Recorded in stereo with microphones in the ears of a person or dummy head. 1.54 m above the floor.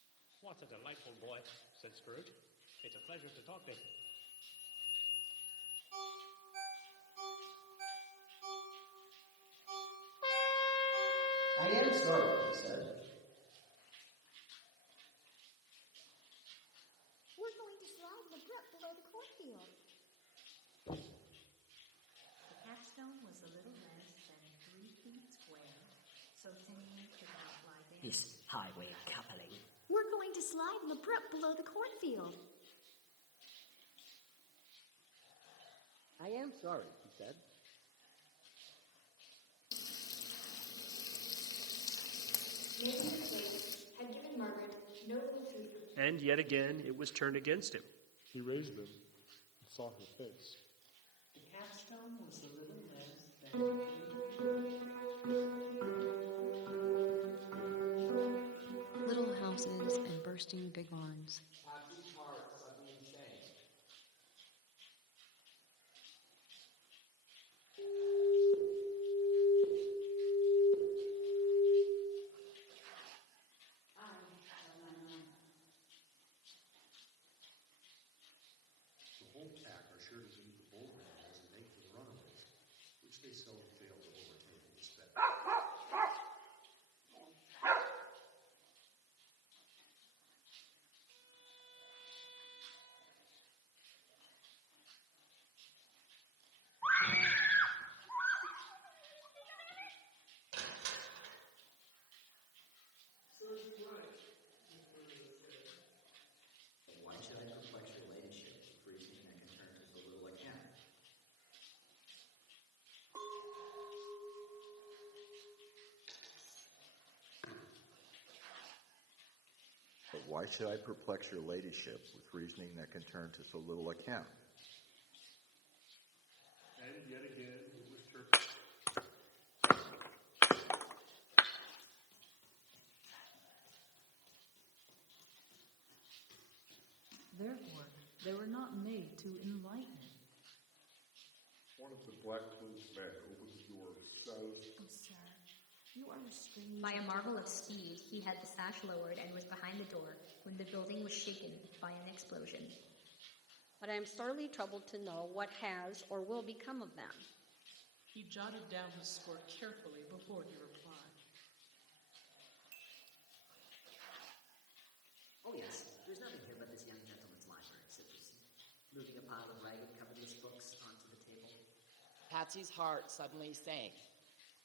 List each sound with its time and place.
0.4 s a man speaking: 35° left (ahead or behind), 1.3 m
2.8 s an explosion: 60° left (ahead or behind), 0.8 m
5.9 s a ringtone: 35° right (ahead or behind), 7 m
10.2 s a trumpet: 35° left (ahead or behind), 1.6 m
11.6 s a man speaking: 15° right (ahead or behind), 9.5 m
17.4 s a woman speaking: 25° left (ahead or behind), 1.8 m
20.9 s knocking: 30° left (ahead or behind), 0.8 m
22.5 s a woman speaking: 75° right (ahead or behind), 3.5 m
28.0 s a man speaking: 20° left (ahead or behind), 1.4 m
29.9 s a woman speaking: 70° left (ahead or behind), 1.0 m
36.2 s a man speaking: 45° right (ahead or behind), 0.7 m
39.7 s frying: 25° left (ahead or behind), 1.9 m
42.8 s a woman speaking: 65° left (ahead or behind), 6 m
46.0 s a man speaking: 75° right (ahead or behind), 0.5 m
48.3 s a man speaking: 20° left (ahead or behind), 1.1 m
51.3 s a woman speaking: 45° left (ahead or behind), 4 m
53.5 s a piano: 80° right, 6.5 m
59.0 s a woman speaking: 65° left (ahead or behind), 0.7 m
61.6 s a woman speaking: 30° left (ahead or behind), 5 m
67.8 s an alarm: 70° left (ahead or behind), 2.5 m
74.0 s a woman speaking: 40° left (ahead or behind), 7 m
79.2 s a man speaking: 20° right (ahead or behind), 4 m
85.2 s a dog barking: 15° right (ahead or behind), 1.7 m
91.1 s a violin: 25° right (ahead or behind), 6.5 m
96.8 s a scream: 5° left (ahead or behind), 2 m
100.5 s crushing: 60° right (ahead or behind), 4 m
103.3 s a woman speaking: 70° left (ahead or behind), 6.5 m
106.9 s a man speaking: 70° left (ahead or behind), 4.5 m
113.2 s a clink: 20° right (ahead or behind), 2.5 m
116.1 s a dropped coin: 5° right (ahead or behind), 8 m
117.4 s tapping: 70° left (ahead or behind), 5 m
120.1 s a man speaking: 20° right (ahead or behind), 0.8 m
126.8 s a man speaking: 20° left (ahead or behind), 4.5 m
128.3 s chopping: 10° left (ahead or behind), 0.6 m
131.8 s running footsteps: 40° left (ahead or behind), 7 m; by 137.2 s 55° left (ahead or behind), 10.5 m
137.3 s a woman speaking: 75° right (ahead or behind), 1.5 m
141.8 s a man speaking: 15° left (ahead or behind), 3 m
144.8 s a woman speaking: 75° right (ahead or behind), 1.9 m
146.8 s a woman speaking: 60° left (ahead or behind), 1.8 m
153.8 s a woman speaking: centre (ahead or behind), 0.8 m
158.2 s a woman speaking: 65° right (ahead or behind), 2 m
162.7 s a chime: 55° right (ahead or behind), 2 m
165.4 s a man speaking: 75° left (ahead or behind), 3.5 m
172.3 s a woman speaking: 40° right (ahead or behind), 1.0 m